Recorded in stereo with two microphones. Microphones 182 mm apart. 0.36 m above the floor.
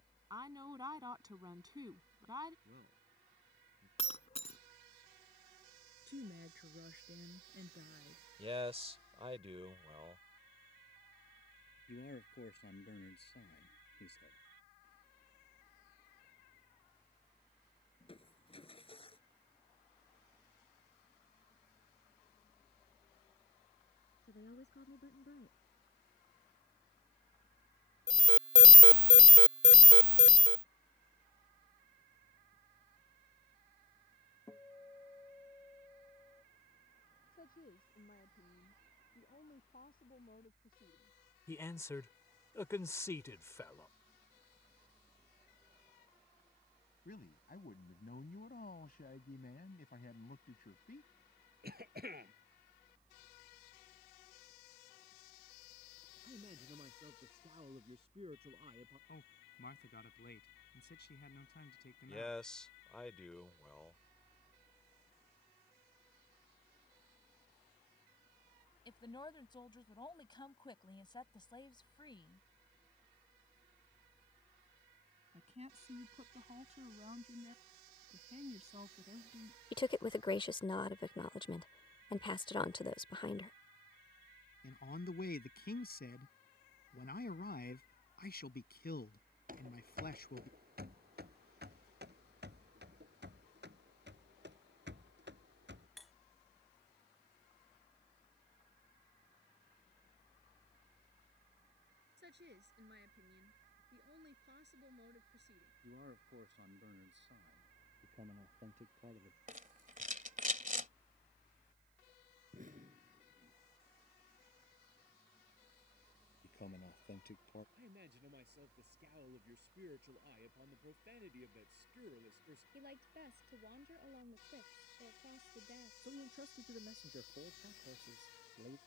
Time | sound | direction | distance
0.3 | a woman speaking | 20° right (ahead or behind) | ?
2.6 | a man speaking | 70° right (ahead or behind) | ?
4.0 | breaking glass | 35° left (ahead or behind) | ?
6.1 | a woman speaking | 75° right (ahead or behind) | ?
8.4 | a man speaking | 30° right (ahead or behind) | ?
11.9 | a man speaking | 70° left (ahead or behind) | ?
18.0 | crushing | 30° left (ahead or behind) | ?
24.2 | a woman speaking | 75° left (ahead or behind) | ?
28.1 | an alarm | 40° right (ahead or behind) | ?
34.5 | a guitar | 10° left (ahead or behind) | ?
37.3 | a woman speaking | 50° left (ahead or behind) | ?
41.5 | a man speaking | 15° left (ahead or behind) | ?
47.0 | a man speaking | 60° left (ahead or behind) | ?
51.6 | a cough | 60° right (ahead or behind) | ?
56.2 | a man speaking | 35° right (ahead or behind) | ?
59.1 | a man speaking | 70° left (ahead or behind) | ?
62.1 | a man speaking | 5° left (ahead or behind) | ?
68.8 | a woman speaking | 25° left (ahead or behind) | ?
75.3 | a woman speaking | 40° right (ahead or behind) | ?
79.7 | a woman speaking | 25° left (ahead or behind) | ?
84.6 | a man speaking | 60° left (ahead or behind) | ?
89.5 | running footsteps | 50° right (ahead or behind) | ?
96.0 | cutlery clinking | centre (ahead or behind) | ?
102.2 | a woman speaking | 75° right (ahead or behind) | ?
105.8 | a man speaking | 80° right | ?
108.0 | a man speaking | 40° right (ahead or behind) | ?
109.5 | a rattle | 45° right (ahead or behind) | ?
112.5 | an explosion | 45° right (ahead or behind) | ?
116.4 | a man speaking | 60° left (ahead or behind) | ?
117.8 | a man speaking | 70° right (ahead or behind) | ?
122.7 | a woman speaking | 60° right (ahead or behind) | ?
126.0 | a man speaking | 85° right | ?